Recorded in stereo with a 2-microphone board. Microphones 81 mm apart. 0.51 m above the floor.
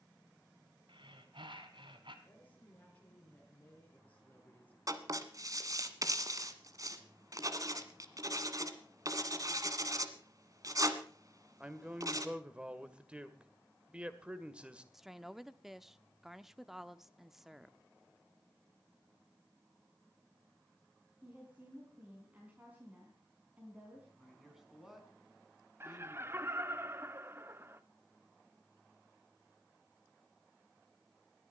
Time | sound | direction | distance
0.9 | breathing | 85° right | 1.9 m
2.2 | a woman speaking | 20° left (ahead or behind) | 6.5 m
4.9 | writing | 45° right (ahead or behind) | 1.3 m
11.6 | a man speaking | 15° right (ahead or behind) | 1.8 m
14.9 | a woman speaking | 5° right (ahead or behind) | 0.7 m
21.2 | a woman speaking | 20° right (ahead or behind) | 4 m
24.2 | a man speaking | 5° right (ahead or behind) | 4.5 m
25.8 | laughter | 30° right (ahead or behind) | 0.7 m